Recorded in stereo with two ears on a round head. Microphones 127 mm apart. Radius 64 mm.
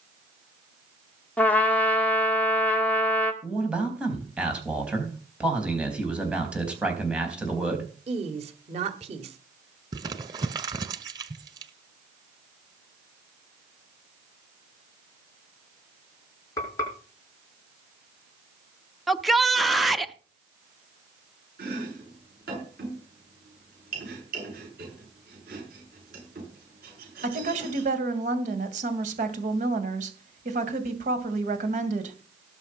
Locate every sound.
1.4 s a trumpet: 10° left (ahead or behind), 1.5 m
3.4 s a man speaking: 10° right (ahead or behind), 4 m
8.1 s a woman speaking: 50° right (ahead or behind), 1.7 m
9.9 s crumpling: 30° right (ahead or behind), 1.1 m
16.6 s frying: 25° left (ahead or behind), 5.5 m
19.1 s a shout: centre (ahead or behind), 0.7 m
21.6 s chopping: 75° right (ahead or behind), 8 m
27.2 s a woman speaking: 60° right (ahead or behind), 2.5 m